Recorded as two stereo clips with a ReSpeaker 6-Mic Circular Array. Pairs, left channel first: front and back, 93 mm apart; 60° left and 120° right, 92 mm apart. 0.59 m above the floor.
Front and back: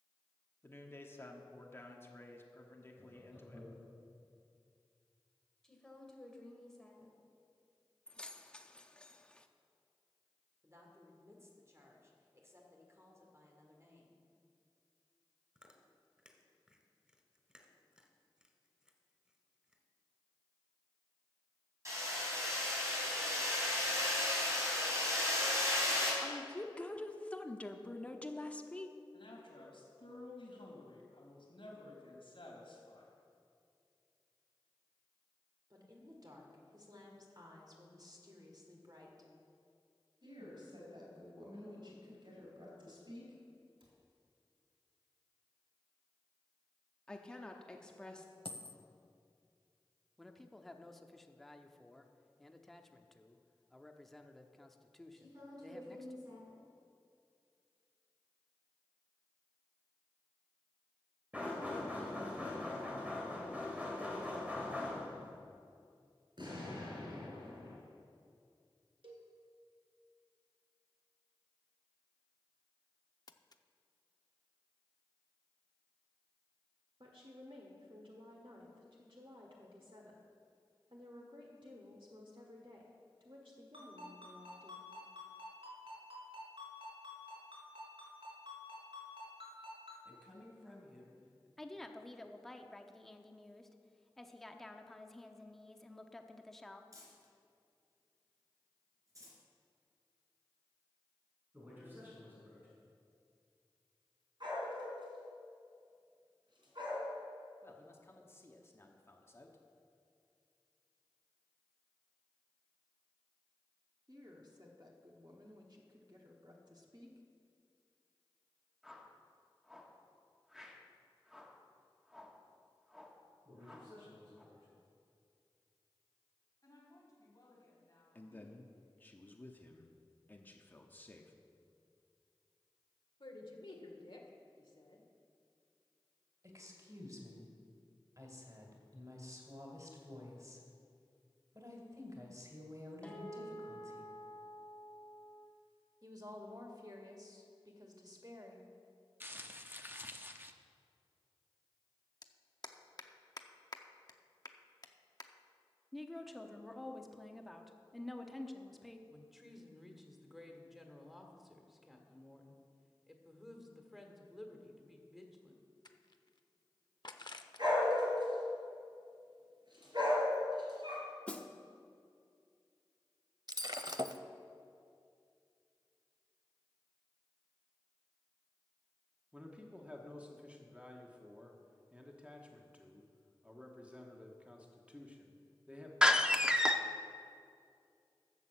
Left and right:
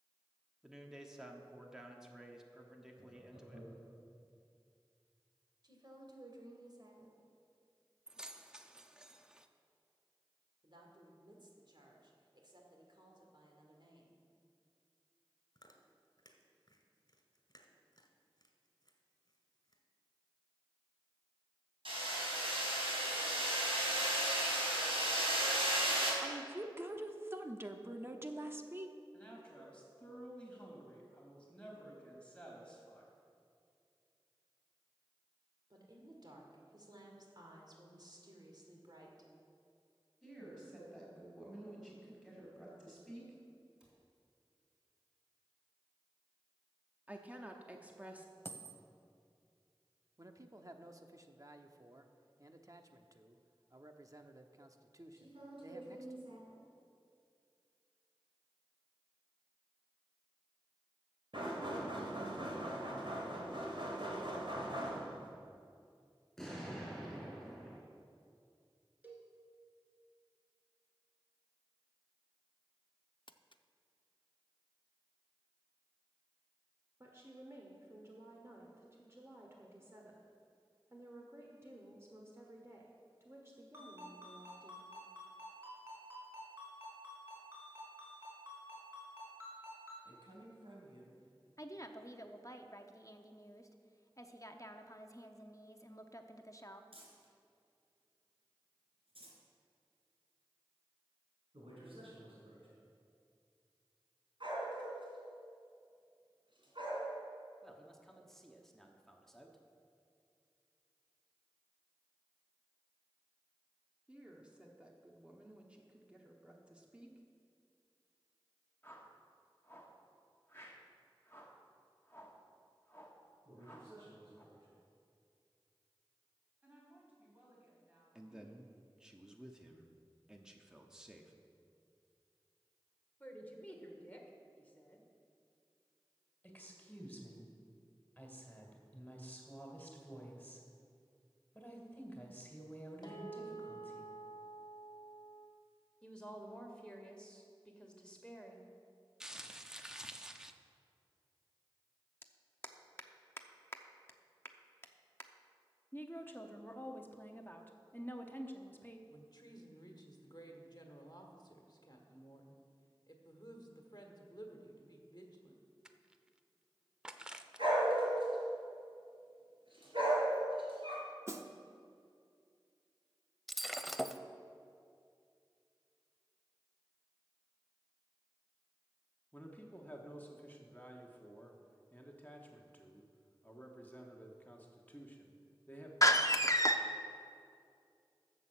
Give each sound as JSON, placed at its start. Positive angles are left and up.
{"t": 0.6, "sound": "a man speaking", "azimuth_deg": -40, "distance_m": 1.3}
{"t": 3.0, "sound": "laughter", "azimuth_deg": -105, "distance_m": 4.0}
{"t": 5.6, "sound": "a woman speaking", "azimuth_deg": -85, "distance_m": 2.0}
{"t": 8.1, "sound": "keys jangling", "azimuth_deg": -60, "distance_m": 0.6}
{"t": 10.6, "sound": "a woman speaking", "azimuth_deg": -125, "distance_m": 2.0}
{"t": 15.6, "sound": "chewing", "azimuth_deg": 100, "distance_m": 1.5}
{"t": 21.9, "sound": "hammering", "azimuth_deg": -125, "distance_m": 4.0}
{"t": 26.2, "sound": "a woman speaking", "azimuth_deg": -70, "distance_m": 0.8}
{"t": 29.1, "sound": "a man speaking", "azimuth_deg": -15, "distance_m": 3.5}
{"t": 35.7, "sound": "a woman speaking", "azimuth_deg": -145, "distance_m": 2.0}
{"t": 40.2, "sound": "a woman speaking", "azimuth_deg": 155, "distance_m": 4.5}
{"t": 43.8, "sound": "a cupboard door", "azimuth_deg": 160, "distance_m": 3.5}
{"t": 47.1, "sound": "a woman speaking", "azimuth_deg": -70, "distance_m": 0.8}
{"t": 48.5, "sound": "a dropped coin", "azimuth_deg": 0, "distance_m": 0.8}
{"t": 50.2, "sound": "a man speaking", "azimuth_deg": -85, "distance_m": 0.8}
{"t": 55.2, "sound": "a woman speaking", "azimuth_deg": -135, "distance_m": 5.0}
{"t": 61.3, "sound": "knocking", "azimuth_deg": -105, "distance_m": 2.5}
{"t": 66.4, "sound": "an explosion", "azimuth_deg": 150, "distance_m": 4.5}
{"t": 69.0, "sound": "a cowbell", "azimuth_deg": 170, "distance_m": 1.9}
{"t": 73.3, "sound": "crumpling", "azimuth_deg": 40, "distance_m": 0.5}
{"t": 77.0, "sound": "a woman speaking", "azimuth_deg": -175, "distance_m": 1.4}
{"t": 83.7, "sound": "a ringtone", "azimuth_deg": 175, "distance_m": 4.0}
{"t": 90.0, "sound": "a woman speaking", "azimuth_deg": -90, "distance_m": 3.5}
{"t": 91.6, "sound": "a woman speaking", "azimuth_deg": 85, "distance_m": 0.7}
{"t": 96.9, "sound": "crumpling", "azimuth_deg": -125, "distance_m": 3.0}
{"t": 101.5, "sound": "a man speaking", "azimuth_deg": -110, "distance_m": 5.0}
{"t": 104.4, "sound": "a dog barking", "azimuth_deg": -150, "distance_m": 2.5}
{"t": 107.6, "sound": "a man speaking", "azimuth_deg": -25, "distance_m": 1.2}
{"t": 114.1, "sound": "a woman speaking", "azimuth_deg": 165, "distance_m": 1.1}
{"t": 118.8, "sound": "a whoosh", "azimuth_deg": 105, "distance_m": 1.4}
{"t": 123.5, "sound": "a man speaking", "azimuth_deg": -170, "distance_m": 5.0}
{"t": 126.6, "sound": "a woman speaking", "azimuth_deg": -50, "distance_m": 4.5}
{"t": 128.2, "sound": "a man speaking", "azimuth_deg": -45, "distance_m": 0.9}
{"t": 133.2, "sound": "a woman speaking", "azimuth_deg": -10, "distance_m": 1.8}
{"t": 136.4, "sound": "a woman speaking", "azimuth_deg": 135, "distance_m": 2.5}
{"t": 143.0, "sound": "a guitar", "azimuth_deg": 70, "distance_m": 1.8}
{"t": 146.0, "sound": "a woman speaking", "azimuth_deg": 140, "distance_m": 1.8}
{"t": 149.2, "sound": "crumpling", "azimuth_deg": 170, "distance_m": 0.6}
{"t": 152.2, "sound": "a clap", "azimuth_deg": 5, "distance_m": 0.7}
{"t": 155.9, "sound": "a woman speaking", "azimuth_deg": 90, "distance_m": 0.9}
{"t": 159.1, "sound": "a woman speaking", "azimuth_deg": 95, "distance_m": 1.5}
{"t": 165.8, "sound": "crushing", "azimuth_deg": -40, "distance_m": 0.5}
{"t": 167.6, "sound": "a dog barking", "azimuth_deg": -145, "distance_m": 3.0}
{"t": 171.3, "sound": "a snare drum", "azimuth_deg": -75, "distance_m": 0.8}
{"t": 173.5, "sound": "breaking glass", "azimuth_deg": 150, "distance_m": 0.5}
{"t": 179.3, "sound": "a man speaking", "azimuth_deg": 115, "distance_m": 1.2}
{"t": 186.0, "sound": "a door slam", "azimuth_deg": 105, "distance_m": 0.6}